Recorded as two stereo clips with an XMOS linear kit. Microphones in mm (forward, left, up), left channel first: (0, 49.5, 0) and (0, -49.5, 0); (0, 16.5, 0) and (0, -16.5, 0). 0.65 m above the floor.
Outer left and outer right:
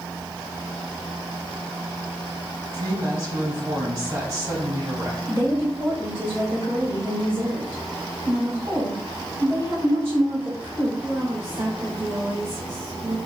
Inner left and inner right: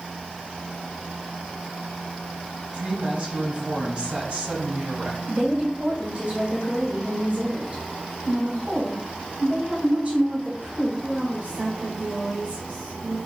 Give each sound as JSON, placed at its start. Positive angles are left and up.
{"t": 2.7, "sound": "a woman speaking", "side_deg": -35, "distance_m": 4.0}
{"t": 5.3, "sound": "a woman speaking", "side_deg": -30, "distance_m": 3.0}
{"t": 11.0, "sound": "a woman speaking", "side_deg": -35, "distance_m": 3.0}